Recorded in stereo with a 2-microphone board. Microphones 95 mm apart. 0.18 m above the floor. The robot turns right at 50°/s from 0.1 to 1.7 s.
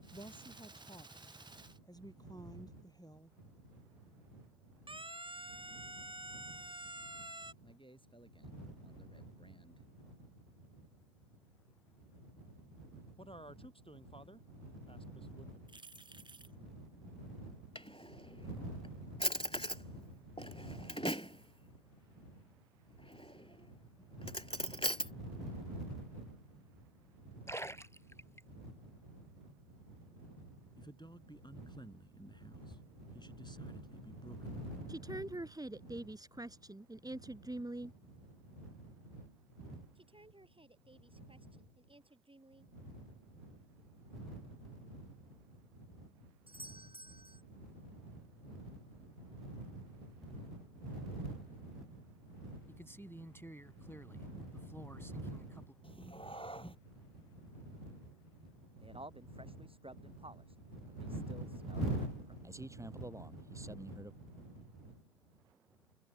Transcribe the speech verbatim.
Thus he had talked as we climbed the hill. My gaze fell again on the red brand. What are our troops doing, Father? Asked Miss Woodman. If a dog be uncleanly in the house, he should decidedly be broken. She turned her head at Davy's question and answered dreamily. She turned her head at Davy's question and answered dreamily. He could see the interior clearly, the floor sinking a couple... They had all been freshly scrubbed and polished, but they still smelled. As he trampled along, he suddenly heard a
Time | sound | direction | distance
0.1 | a woman speaking | 55° left | ?
4.9 | a siren | 65° right (ahead or behind) | ?
7.6 | a man speaking | 65° left (ahead or behind) | ?
13.2 | a man speaking | 75° left (ahead or behind) | ?
15.7 | keys jangling | 60° right (ahead or behind) | ?
17.8 | a drawer | 75° left (ahead or behind) | ?
27.5 | a splash | 30° left (ahead or behind) | ?
30.8 | a man speaking | 55° left (ahead or behind) | ?
34.9 | a woman speaking | 45° right (ahead or behind) | ?
40.0 | a woman speaking | 70° right (ahead or behind) | ?
46.5 | a doorbell | 75° right (ahead or behind) | ?
52.7 | a man speaking | 25° left (ahead or behind) | ?
55.8 | a cat meowing | 70° left (ahead or behind) | ?
58.8 | a man speaking | 75° right (ahead or behind) | ?
62.4 | a man speaking | 35° right (ahead or behind) | ?